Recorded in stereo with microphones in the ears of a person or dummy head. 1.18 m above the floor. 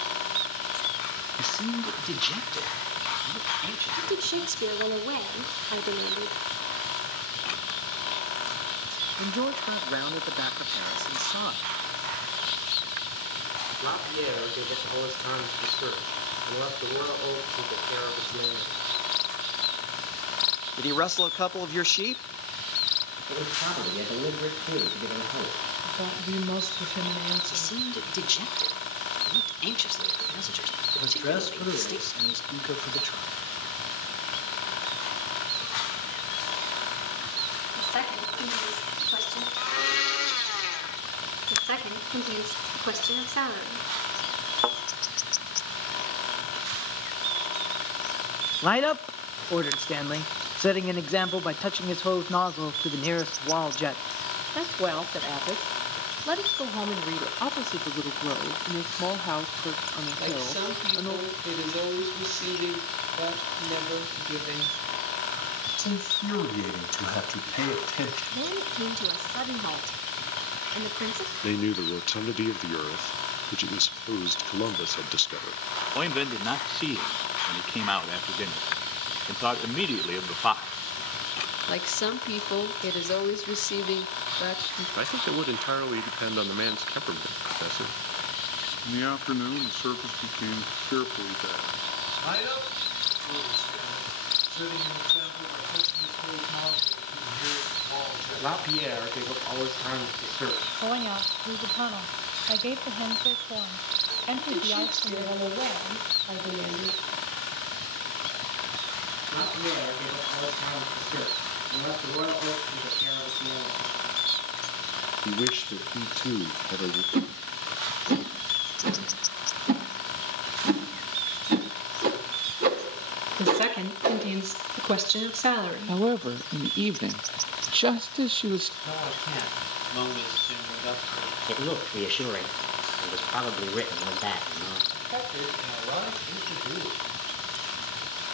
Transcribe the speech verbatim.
You seem dejected. You look anxious. How did Shakespeare run away? I demanded. And George got round at the back of Paris and saw it. Lapierre gave up all his time to the search and left the royal oak to the care of its land. Did he rustle a couple of your sheep? It was probably a deliberate clue to give him hope. But we must give him an answer. He seemed dejected. He looked anxiously at the passengers. He was dressed for the race and was eager for the trial. The second contains a question. The second contains a question of salary. Light up, ordered Stanley, setting an example by touching his hose nozzle to the nearest wall jet. That's well, said Athos. Let us go home and read it. Opposite the little grove, in a small house perched on a hill. Like some people, it is always receiving, but never giving. It's infuriating to have to pay attention. Then it came to a sudden halt. And the princess? They knew the rotundity of the earth, which it was supposed Columbus had discovered. Oinven did not see him when he came out after dinner, and thought immediately of the fox. Like some people, it is always receiving, but... I think it would entirely depend on the man's temperament, Professor. In the afternoon, the surface became fearfully bad. Light up, ordered Stanley, setting an example by touching his hose nozzle to the nearest wall jet. Lapierre gave up all his time to the search. Going out through the tunnel, I gave the hens their corn, entered the ice and run away, I demanded. Lapierre gave up all his time to the search, and left the royal oak to the care of its land. He wished that he too had overcome. The second contains the question of salary. However, in the evening, just as she was... No, I can't, moaned Miss Industrial. It looked reassuring. It was probably written with that, you know. Expected in a large introduce.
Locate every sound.
1.4 s a man speaking: 35° left (ahead or behind), 1.4 m; by 4.8 s 20° right (ahead or behind), 6 m
4.0 s a woman speaking: 85° right, 2.5 m
9.2 s a man speaking: 70° right (ahead or behind), 1.1 m
13.8 s a man speaking: 80° right, 5 m
20.8 s a man speaking: 15° left (ahead or behind), 0.8 m
23.3 s a man speaking: 65° right (ahead or behind), 3.5 m
25.9 s a woman speaking: 55° right (ahead or behind), 4.5 m
27.5 s a man speaking: 55° left (ahead or behind), 4 m
31.0 s a man speaking: 70° left (ahead or behind), 2.5 m
37.8 s a woman speaking: 75° left (ahead or behind), 8 m
39.6 s a blender: 85° left, 1.8 m
41.5 s a woman speaking: 85° right, 3.5 m
44.6 s a thud: 15° right (ahead or behind), 0.6 m
48.6 s a man speaking: 10° left (ahead or behind), 0.6 m
54.5 s a woman speaking: 10° right (ahead or behind), 2.0 m
57.4 s a woman speaking: 15° left (ahead or behind), 0.7 m
60.2 s a woman speaking: 40° right (ahead or behind), 5.5 m
65.8 s a man speaking: 75° left (ahead or behind), 3 m
68.3 s a woman speaking: 65° right (ahead or behind), 2 m
71.4 s a man speaking: 35° left (ahead or behind), 0.8 m
76.0 s a man speaking: centre (ahead or behind), 0.8 m
81.7 s a woman speaking: 70° left (ahead or behind), 1.7 m
85.0 s a man speaking: 85° right, 0.5 m
88.8 s a man speaking: 80° left, 1.0 m
92.2 s a man speaking: 85° left, 8.5 m
98.4 s a man speaking: centre (ahead or behind), 7 m
100.8 s a woman speaking: 35° right (ahead or behind), 1.2 m
104.4 s a woman speaking: 50° right (ahead or behind), 7.5 m
109.3 s a man speaking: 60° right (ahead or behind), 9 m
115.2 s a man speaking: 45° left (ahead or behind), 1.7 m
117.1 s a whoosh: 50° right (ahead or behind), 1.3 m
123.4 s a woman speaking: 35° right (ahead or behind), 3.5 m
125.9 s a woman speaking: 25° right (ahead or behind), 0.6 m
128.8 s a man speaking: 45° left (ahead or behind), 10 m
131.5 s a man speaking: 5° left (ahead or behind), 2.5 m
134.9 s a man speaking: 45° right (ahead or behind), 7 m